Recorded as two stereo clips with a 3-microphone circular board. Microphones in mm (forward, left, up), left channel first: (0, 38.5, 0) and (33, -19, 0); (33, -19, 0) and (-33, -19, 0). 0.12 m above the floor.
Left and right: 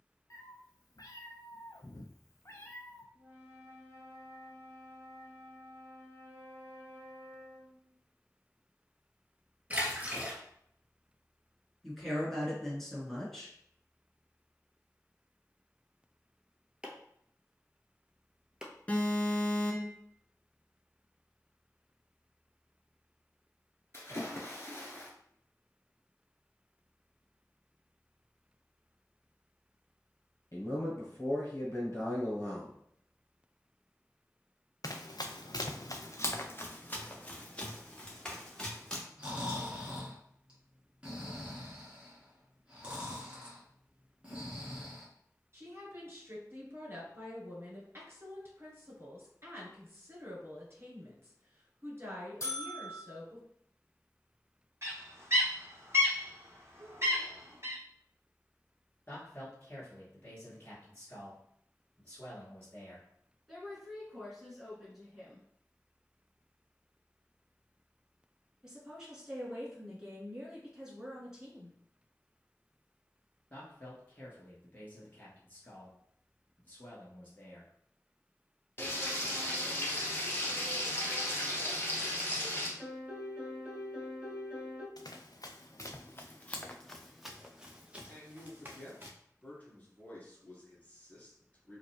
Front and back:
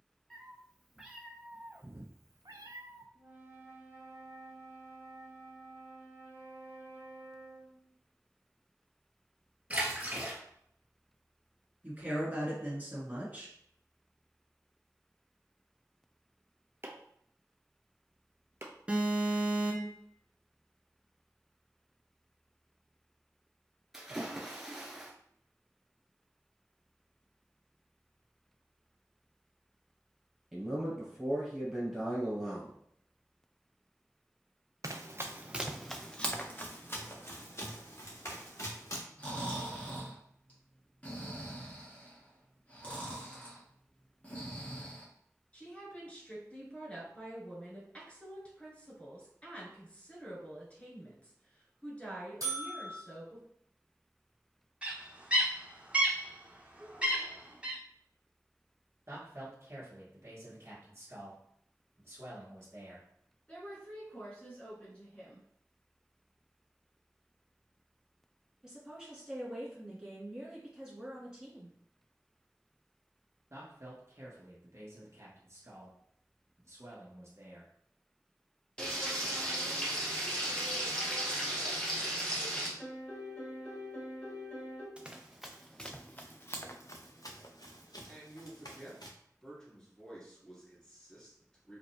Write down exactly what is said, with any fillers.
You care about it then so much? A moment before, he had been dying alone. She had been strictly brought up by a woman of excellent principles and considerable attainments, who died a year or so before. Dot felt carefully at the base of the captain's skull. The swelling was there. There were three courses open to him. I suppose she'll stay away from the game merely because we're on the team. Dot felt carefully at the base of the captain's skull. The swelling was there.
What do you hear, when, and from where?
0.3 s a cat meowing: 80° left, 1.4 m; by 3.0 s 170° right, 0.9 m
3.1 s a flute: 115° right, 1.2 m
9.7 s a splash: 120° right, 2.5 m
11.8 s a woman speaking: 155° right, 1.8 m
16.8 s chopping: 135° right, 0.9 m
18.9 s an alarm: 140° left, 0.8 m
23.9 s a splash: 95° left, 1.4 m
30.5 s a man speaking: 90° left, 1.8 m
34.8 s running footsteps: 145° left, 0.8 m; by 39.0 s 40° left, 2.5 m
39.2 s snoring: 20° right, 1.5 m
45.5 s a woman speaking: 60° right, 1.6 m
52.4 s a buzzer: 155° left, 1.8 m
54.8 s a bird: 110° right, 1.0 m
59.1 s a man speaking: 165° left, 2.0 m
63.5 s a woman speaking: 20° left, 1.7 m
68.6 s a woman speaking: 120° right, 1.2 m
73.5 s a man speaking: 170° left, 1.4 m
78.8 s frying: 70° left, 1.5 m
82.8 s a piano: 30° right, 1.5 m
85.0 s running footsteps: 105° left, 0.9 m; by 89.1 s straight ahead, 1.6 m
88.1 s a man speaking: 75° left, 1.7 m